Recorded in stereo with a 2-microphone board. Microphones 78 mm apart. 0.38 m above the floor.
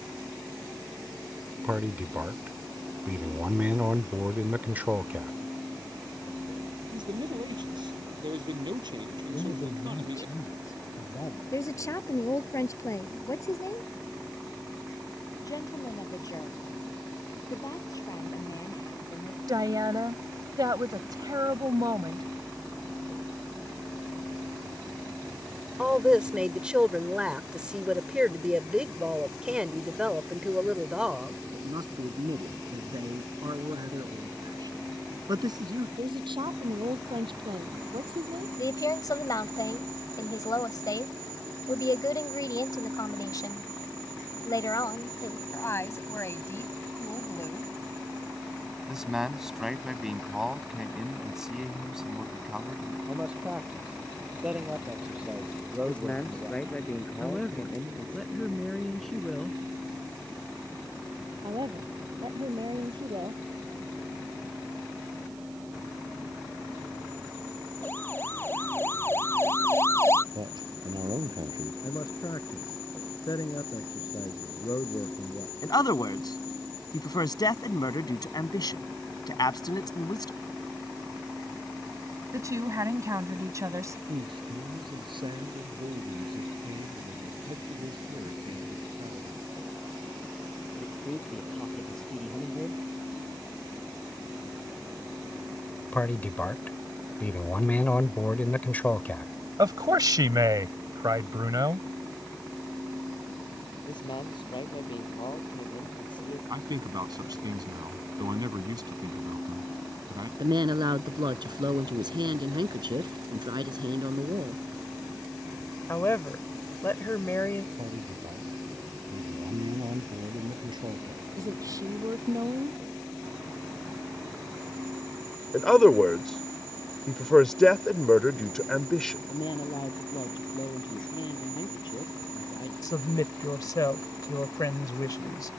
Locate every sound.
1.6 s a man speaking: 20° right (ahead or behind)
6.9 s a man speaking: 70° right (ahead or behind)
9.3 s a man speaking: 40° left (ahead or behind)
11.5 s a woman speaking: 40° left (ahead or behind)
15.4 s a woman speaking: 50° left (ahead or behind)
19.5 s a woman speaking: 55° right (ahead or behind)
25.8 s a woman speaking: 10° right (ahead or behind)
31.5 s a man speaking: 60° right (ahead or behind)
36.0 s a woman speaking: 85° right
38.6 s a woman speaking: 50° left (ahead or behind)
45.5 s a woman speaking: 35° left (ahead or behind)
48.9 s a man speaking: 5° right (ahead or behind)
53.1 s a man speaking: 15° right (ahead or behind)
55.9 s a man speaking: 15° left (ahead or behind)
57.2 s a woman speaking: 5° left (ahead or behind)
61.4 s a woman speaking: 70° right (ahead or behind)
67.8 s a siren: 25° left (ahead or behind); by 70.2 s 35° left (ahead or behind)
70.3 s a man speaking: 70° right (ahead or behind)
71.8 s a man speaking: 60° left (ahead or behind)
75.6 s a man speaking: 55° left (ahead or behind)
82.3 s a woman speaking: 40° right (ahead or behind)
84.1 s a man speaking: 80° right
90.8 s a man speaking: 5° left (ahead or behind)
95.9 s a man speaking: 20° left (ahead or behind)
99.6 s a man speaking: 55° right (ahead or behind)
103.9 s a man speaking: 75° left (ahead or behind)
106.5 s a man speaking: 60° right (ahead or behind)
110.4 s a woman speaking: 70° right (ahead or behind)
115.9 s a woman speaking: 30° left (ahead or behind)
117.8 s a man speaking: 70° right (ahead or behind)
121.4 s a woman speaking: 45° right (ahead or behind)
125.5 s a man speaking: 5° left (ahead or behind)
129.3 s a woman speaking: 75° left (ahead or behind)
132.8 s a woman speaking: 50° left (ahead or behind)